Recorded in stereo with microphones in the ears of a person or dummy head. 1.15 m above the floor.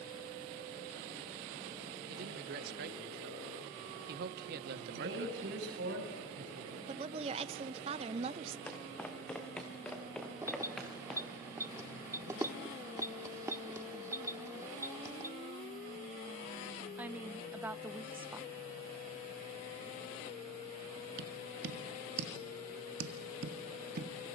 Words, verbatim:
He didn't regret striking. He hoped he had left a mark on him. But what will your excellent father and mother say? I mean, about the weak spot.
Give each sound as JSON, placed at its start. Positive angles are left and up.
{"t": 2.1, "sound": "a man speaking", "side_deg": -50, "distance_m": 0.5}
{"t": 4.7, "sound": "a man speaking", "side_deg": -80, "distance_m": 7.0}
{"t": 6.9, "sound": "a woman speaking", "side_deg": -35, "distance_m": 0.6}
{"t": 8.7, "sound": "footsteps", "side_deg": 10, "distance_m": 3.5}
{"t": 10.4, "sound": "keys jangling", "side_deg": -15, "distance_m": 1.5}
{"t": 17.0, "sound": "a woman speaking", "side_deg": -10, "distance_m": 0.6}
{"t": 21.2, "sound": "tapping", "side_deg": -65, "distance_m": 1.8}